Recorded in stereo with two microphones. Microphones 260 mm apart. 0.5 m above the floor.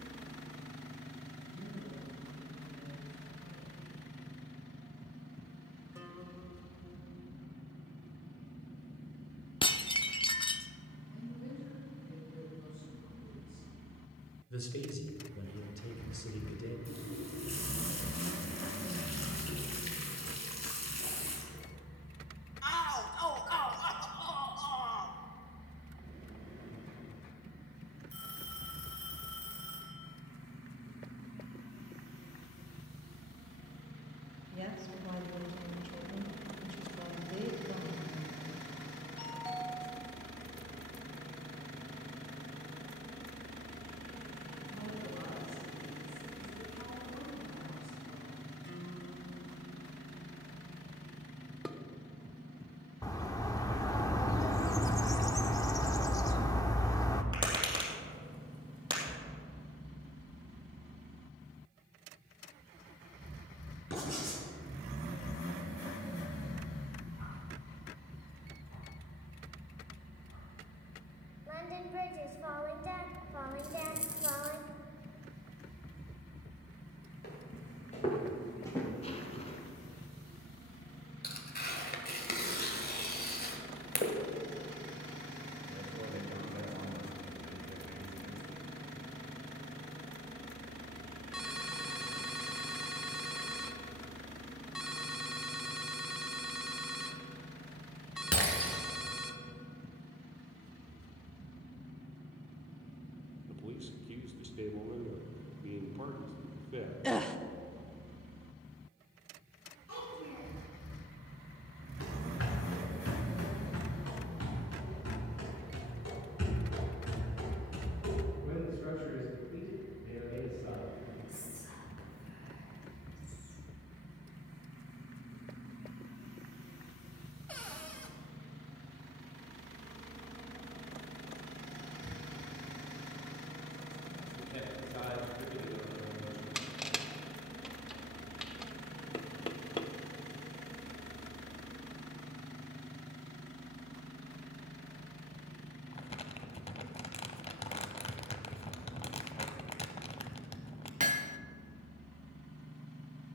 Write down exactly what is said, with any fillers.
Vespasian, when he had taken the city of David, Ow! Ow! Ow! Ow! Ow! Yes, replied the Benjamin children, which was called David Gone. London Bridge is falling down, falling down, falling. Police accused the stableman of being part of the theft. When the structure is completed, they are made solid.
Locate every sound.
1.4 s a man speaking: 55° left (ahead or behind), 4 m; by 3.9 s 60° left (ahead or behind), 7.5 m
6.0 s a guitar: 10° right (ahead or behind), 1.4 m
9.6 s dishes clattering: 20° left (ahead or behind), 0.5 m
11.1 s a woman speaking: 50° left (ahead or behind), 5 m
14.5 s a man speaking: 55° left (ahead or behind), 2 m
16.9 s a running tap: 80° left, 2.5 m
22.6 s a shout: 15° left (ahead or behind), 0.7 m
28.1 s a phone ringing: 40° left (ahead or behind), 4.5 m
34.5 s a woman speaking: 30° right (ahead or behind), 2 m
39.2 s a doorbell: 20° right (ahead or behind), 1.5 m
44.7 s a woman speaking: 80° left, 5 m
48.6 s a guitar: 45° left (ahead or behind), 1.6 m
51.6 s dishes clattering: centre (ahead or behind), 0.9 m
53.0 s a bird: 15° left (ahead or behind), 0.8 m
57.3 s tapping: 15° right (ahead or behind), 3 m
59.0 s an explosion: 20° right (ahead or behind), 0.8 m
63.9 s writing: 80° left, 5.5 m
67.2 s a whoosh: 80° left, 4 m
71.5 s singing: 10° right (ahead or behind), 1.1 m
73.6 s a dropped coin: 5° right (ahead or behind), 1.4 m
77.2 s footsteps: 40° left (ahead or behind), 3.5 m; by 78.9 s 5° left (ahead or behind), 3 m
79.0 s a zipper: 25° left (ahead or behind), 1.5 m
81.2 s tearing paper: 35° left (ahead or behind), 1.6 m
85.7 s a man speaking: 35° right (ahead or behind), 1.8 m
91.3 s a ringtone: centre (ahead or behind), 1.4 m
98.3 s breaking glass: 70° left (ahead or behind), 2 m
103.5 s a man speaking: 25° right (ahead or behind), 1.3 m
107.0 s a gasp: 5° left (ahead or behind), 0.7 m
109.9 s a child speaking: 80° left, 4.5 m
112.0 s running footsteps: 55° left (ahead or behind), 3 m; by 118.3 s 80° left, 6.5 m
118.4 s a man speaking: 45° left (ahead or behind), 5 m
121.3 s whispering: 70° left (ahead or behind), 5 m
127.5 s a cupboard door: 5° left (ahead or behind), 1.4 m
131.9 s a squeak: 15° left (ahead or behind), 1.8 m
134.3 s a man speaking: 25° left (ahead or behind), 3.5 m
136.6 s crushing: centre (ahead or behind), 0.6 m
139.1 s knocking: 20° left (ahead or behind), 0.6 m
145.9 s crumpling: 25° left (ahead or behind), 0.7 m
151.0 s hammering: 30° right (ahead or behind), 0.5 m